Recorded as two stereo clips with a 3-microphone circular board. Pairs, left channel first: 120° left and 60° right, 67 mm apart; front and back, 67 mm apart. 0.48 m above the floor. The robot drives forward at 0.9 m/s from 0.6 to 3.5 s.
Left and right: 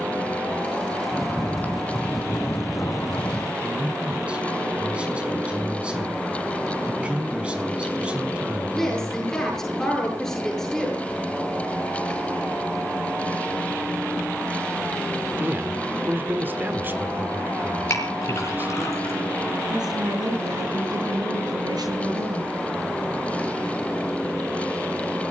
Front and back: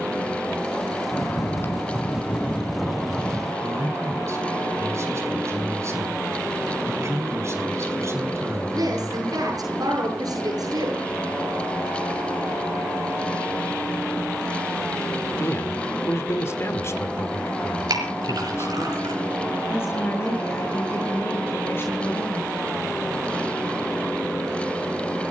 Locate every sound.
1.1 s snoring: 45° left, 3 m; by 3.5 s 95° left, 2 m
3.6 s a man speaking: 135° right, 4.5 m
8.7 s a woman speaking: 155° right, 7.5 m
15.4 s a man speaking: 15° right, 1.6 m
17.9 s a clink: 165° left, 6 m
19.7 s a woman speaking: 55° right, 7 m